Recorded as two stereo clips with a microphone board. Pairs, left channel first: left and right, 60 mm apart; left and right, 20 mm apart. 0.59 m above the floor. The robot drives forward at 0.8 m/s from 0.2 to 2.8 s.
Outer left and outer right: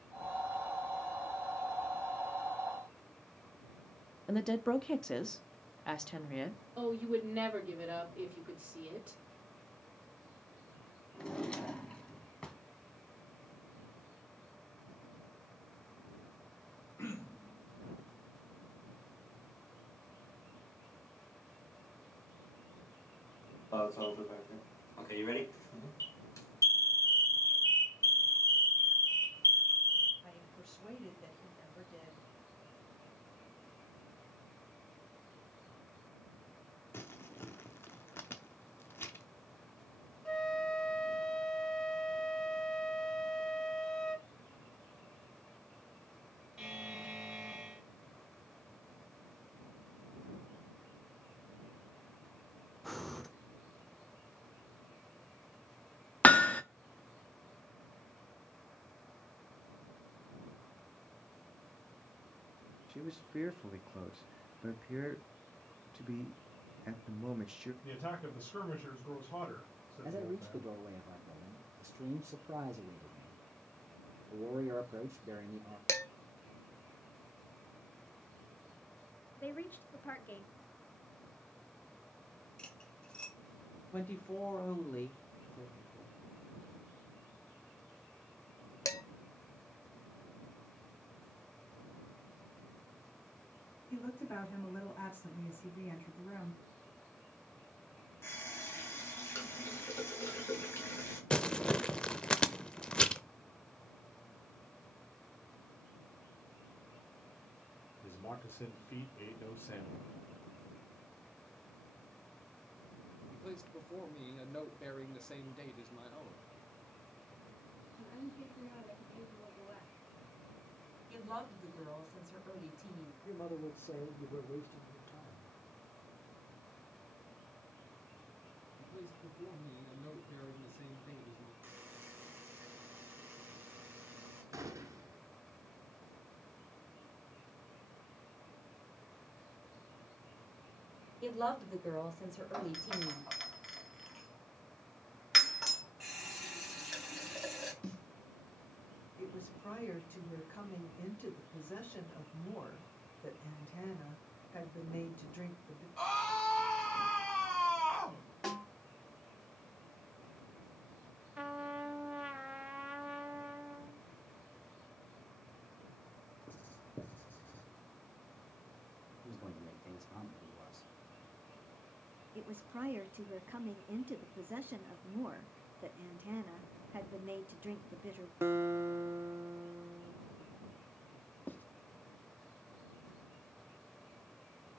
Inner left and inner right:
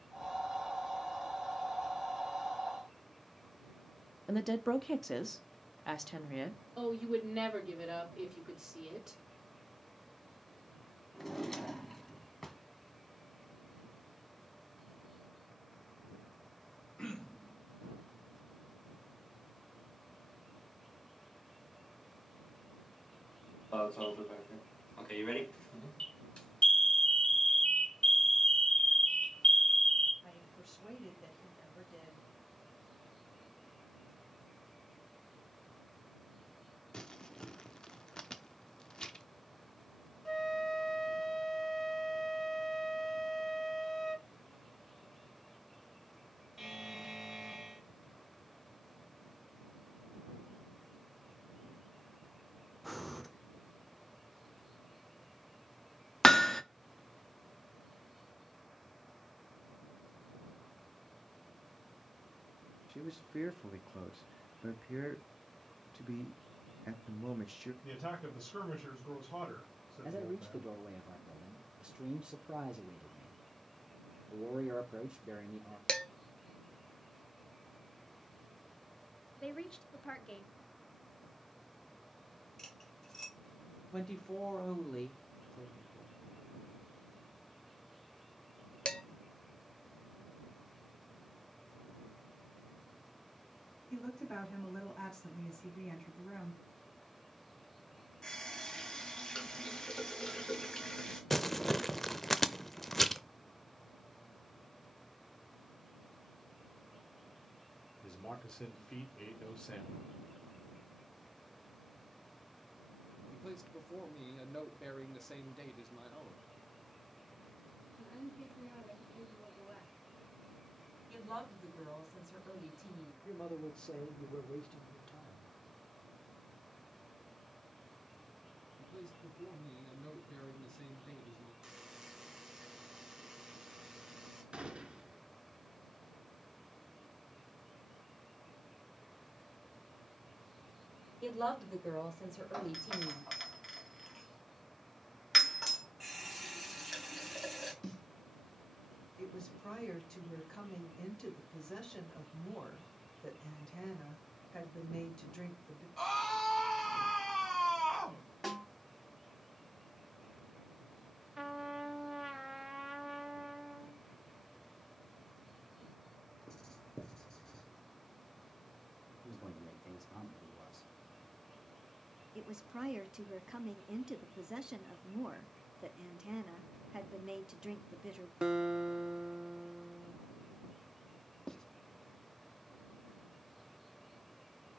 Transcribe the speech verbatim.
And the dead broke Hickses? Asked Henriette. Oh, you would never give it up if you could see it. Uh, it's all the back there. Okay, you ready? Mm-hmm. I am persuaded that he never did. She was fearfully close, but appeared to be, at the moment, shook. The attack of the skirmishers grows hotter. As I reached the doorway of our building, a strange surprise awaited me. A warrior approached bearing the arm. They reached the park gate. Twenty-four only. He looked about him a little absently as he re-entered the room. His moccasined feet made no sound. He placed before me a note bearing the same date as my own. An unpatriotic and ignoble act. He loved the girl since her early teens. Your mother would say you were wasting your time. He placed before me a note bearing the same date as my own. He loved the girl since her early teens. It was prior to her coming into the possession of more that Aunt Hannah had been made to drink the... Oh! He was going to make things complicated. It was prior to her coming into the possession of more that Aunt Hannah had been made to drink the bitter...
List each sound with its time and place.
4.3 s a woman speaking: 15° left (ahead or behind), 0.7 m
6.8 s a woman speaking: 20° right (ahead or behind), 2 m
11.1 s a drawer: 15° left (ahead or behind), 1.3 m
17.0 s throat clearing: 50° left (ahead or behind), 2.5 m
23.7 s an alarm: 65° left (ahead or behind), 2.5 m
30.2 s a woman speaking: 10° left (ahead or behind), 3.5 m
36.9 s crumpling: 45° left (ahead or behind), 0.9 m
40.2 s a flute: 15° left (ahead or behind), 0.9 m
46.6 s a buzzer: 10° right (ahead or behind), 1.8 m
52.8 s breathing: 5° left (ahead or behind), 0.8 m
56.2 s hammering: 25° left (ahead or behind), 0.7 m
62.9 s a man speaking: 10° right (ahead or behind), 0.6 m
67.8 s a man speaking: 30° left (ahead or behind), 3 m
70.0 s a man speaking: 55° right (ahead or behind), 0.9 m
75.9 s dishes clattering: 55° left (ahead or behind), 1.3 m
79.4 s a woman speaking: 35° left (ahead or behind), 0.9 m
82.6 s cutlery clinking: 15° left (ahead or behind), 1.6 m
83.9 s a woman speaking: 35° left (ahead or behind), 1.0 m
88.8 s dishes clattering: 75° left (ahead or behind), 1.2 m
93.9 s a woman speaking: 40° left (ahead or behind), 4.5 m
98.2 s a running tap: 45° left (ahead or behind), 2.5 m
101.3 s crumpling: 20° left (ahead or behind), 0.6 m
108.0 s a man speaking: 45° left (ahead or behind), 1.9 m
113.3 s a man speaking: 15° left (ahead or behind), 1.2 m
118.0 s a woman speaking: 25° left (ahead or behind), 4.5 m
121.1 s a woman speaking: 5° right (ahead or behind), 4.5 m
123.2 s a man speaking: 45° left (ahead or behind), 1.6 m
128.8 s a man speaking: 45° left (ahead or behind), 4 m
131.6 s a buzzer: 40° right (ahead or behind), 3 m
134.5 s a gunshot: 70° right (ahead or behind), 1.3 m
141.2 s a woman speaking: 5° left (ahead or behind), 3 m
142.5 s a doorbell: centre (ahead or behind), 1.6 m
146.0 s a running tap: 5° right (ahead or behind), 3 m
147.8 s a snare drum: 20° left (ahead or behind), 4 m
149.2 s a woman speaking: 35° left (ahead or behind), 2.5 m
156.0 s a scream: 10° left (ahead or behind), 3.5 m
158.4 s a snare drum: 10° left (ahead or behind), 2.5 m
161.4 s a trumpet: 20° right (ahead or behind), 0.9 m
166.5 s writing: 35° left (ahead or behind), 2.0 m
169.2 s a man speaking: 10° left (ahead or behind), 2 m
172.3 s a woman speaking: 35° right (ahead or behind), 0.6 m
178.4 s a guitar: 45° right (ahead or behind), 0.6 m
181.5 s writing: 35° left (ahead or behind), 0.7 m